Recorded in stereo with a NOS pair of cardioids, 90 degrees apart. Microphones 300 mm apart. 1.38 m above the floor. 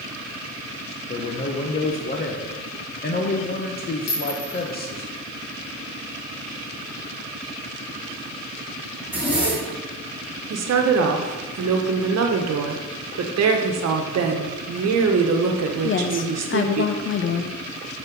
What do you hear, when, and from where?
1.1 s a man speaking: 30° left, 1.2 m
4.1 s a clink: 60° left, 2.5 m
9.0 s a zipper: 5° right, 3.5 m
10.5 s a woman speaking: 60° right, 1.3 m
15.8 s a woman speaking: 40° left, 0.9 m